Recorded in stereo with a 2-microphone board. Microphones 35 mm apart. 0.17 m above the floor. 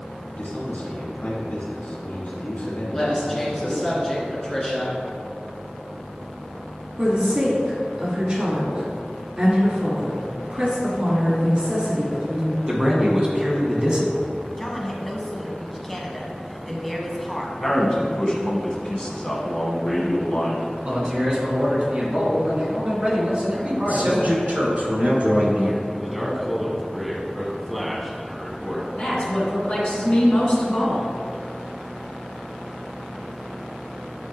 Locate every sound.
0.3 s a man speaking: 55° left (ahead or behind), 2.5 m
2.9 s a woman speaking: 10° left (ahead or behind), 2.5 m
7.0 s a woman speaking: 35° right (ahead or behind), 1.5 m
12.7 s a man speaking: 25° right (ahead or behind), 1.3 m
14.6 s a woman speaking: 15° left (ahead or behind), 1.1 m
17.6 s a man speaking: 30° left (ahead or behind), 1.1 m
20.8 s a man speaking: 35° right (ahead or behind), 1.7 m
23.9 s a man speaking: 50° right (ahead or behind), 2 m
25.9 s a man speaking: 5° right (ahead or behind), 1.5 m
29.0 s a woman speaking: 40° left (ahead or behind), 2 m